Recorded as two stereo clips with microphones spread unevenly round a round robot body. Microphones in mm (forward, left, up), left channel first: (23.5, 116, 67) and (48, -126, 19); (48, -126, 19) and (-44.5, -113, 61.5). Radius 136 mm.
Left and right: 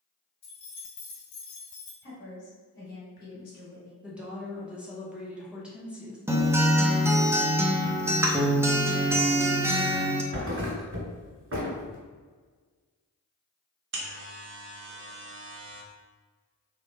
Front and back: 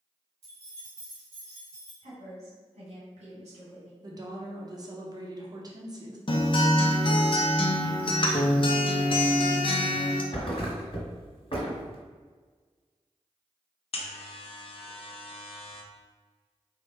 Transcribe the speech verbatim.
the daughter of the celebrated Hortensius.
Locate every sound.
0.4 s keys jangling: 150° left, 1.7 m; by 1.9 s 115° left, 0.9 m
2.0 s a woman speaking: 155° left, 1.7 m
4.0 s a woman speaking: 135° right, 0.8 m
6.3 s a guitar: 5° right, 0.5 m
10.3 s a thud: 45° right, 1.4 m
13.9 s a buzzer: 40° right, 0.6 m